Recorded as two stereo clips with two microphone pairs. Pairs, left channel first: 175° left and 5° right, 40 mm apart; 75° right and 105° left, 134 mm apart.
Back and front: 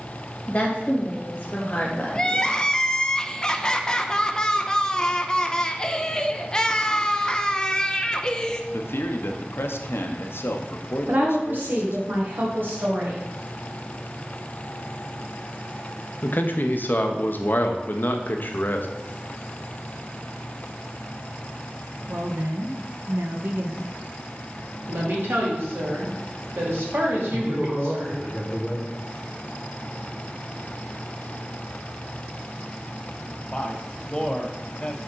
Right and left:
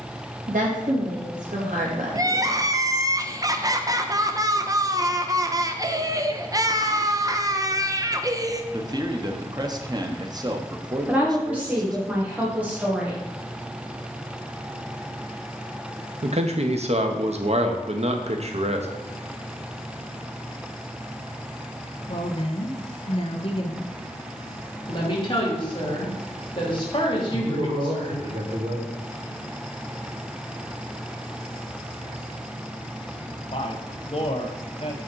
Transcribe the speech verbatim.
That's the news from Harvard. The theory that the press can itself report. But I will proceed with my helpless story. The country he saw was wild, but not picturesque. Well then, now begin. Let me tell you, sir, that as far as you were concerned... Five, four, seven...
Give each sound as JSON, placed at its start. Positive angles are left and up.
{"t": 0.5, "sound": "a woman speaking", "azimuth_deg": 120, "distance_m": 2.0}
{"t": 2.1, "sound": "crying", "azimuth_deg": 135, "distance_m": 0.5}
{"t": 8.7, "sound": "a man speaking", "azimuth_deg": 165, "distance_m": 0.8}
{"t": 11.1, "sound": "a woman speaking", "azimuth_deg": 25, "distance_m": 1.4}
{"t": 16.2, "sound": "a man speaking", "azimuth_deg": 140, "distance_m": 0.9}
{"t": 22.1, "sound": "a woman speaking", "azimuth_deg": -30, "distance_m": 0.9}
{"t": 24.9, "sound": "a woman speaking", "azimuth_deg": -20, "distance_m": 2.0}
{"t": 27.3, "sound": "a man speaking", "azimuth_deg": 80, "distance_m": 2.5}
{"t": 33.5, "sound": "a man speaking", "azimuth_deg": -120, "distance_m": 1.0}